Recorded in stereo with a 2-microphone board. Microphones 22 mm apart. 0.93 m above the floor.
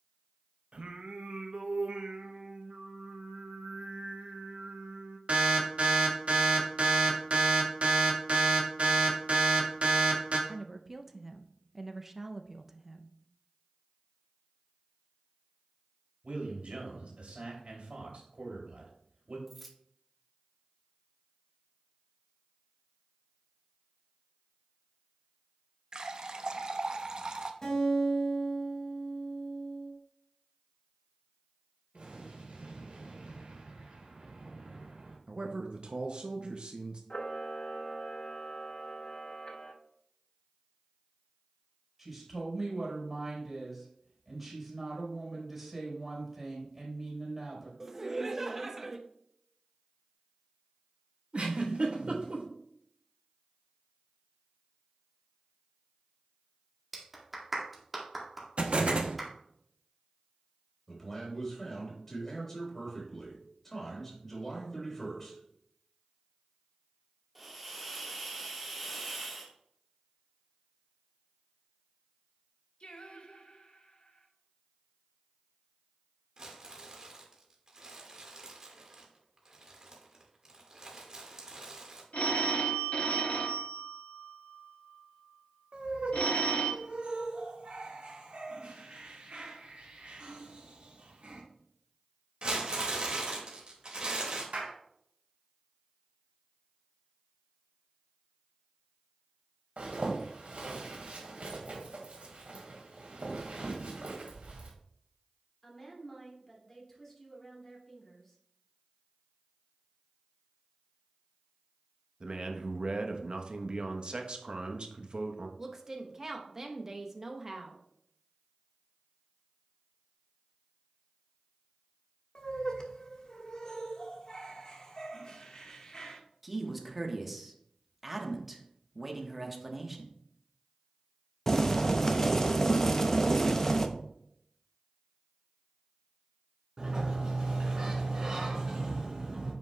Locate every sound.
0.7 s singing: 60° right (ahead or behind), 0.8 m
5.3 s an alarm: 70° right (ahead or behind), 1.6 m
10.5 s a woman speaking: 10° right (ahead or behind), 0.5 m
16.2 s a man speaking: 65° right (ahead or behind), 2.5 m
19.5 s keys jangling: centre (ahead or behind), 0.9 m
25.9 s a running tap: 35° right (ahead or behind), 0.6 m
27.6 s a guitar: 25° left (ahead or behind), 4 m
31.9 s an explosion: 65° right (ahead or behind), 2.5 m
35.3 s a man speaking: 45° right (ahead or behind), 0.6 m
37.1 s a camera shutter: 45° left (ahead or behind), 1.0 m
42.0 s a woman speaking: 10° right (ahead or behind), 4 m
47.8 s laughter: 15° right (ahead or behind), 0.9 m
51.3 s a giggle: 65° right (ahead or behind), 3 m
56.9 s a clap: 5° right (ahead or behind), 1.9 m
58.6 s an explosion: 60° right (ahead or behind), 0.9 m
60.9 s a man speaking: 20° left (ahead or behind), 4 m
67.3 s a hiss: 5° right (ahead or behind), 1.5 m
72.8 s singing: 55° left (ahead or behind), 0.9 m
76.4 s crumpling: 35° right (ahead or behind), 1.5 m
82.1 s a phone ringing: 85° left, 1.0 m
85.7 s laughter: 60° right (ahead or behind), 1.8 m
92.4 s crumpling: 50° right (ahead or behind), 2.5 m
94.5 s a clap: 80° right, 3.5 m
99.8 s a zipper: 80° right, 1.9 m
105.6 s a woman speaking: 15° left (ahead or behind), 2.5 m
112.2 s a man speaking: 45° right (ahead or behind), 0.9 m
115.6 s a woman speaking: 20° right (ahead or behind), 1.0 m
122.3 s laughter: 35° left (ahead or behind), 1.3 m
126.4 s a man speaking: 5° right (ahead or behind), 1.1 m
131.5 s boiling: 20° left (ahead or behind), 0.7 m
136.8 s a sliding door: 40° right (ahead or behind), 2.5 m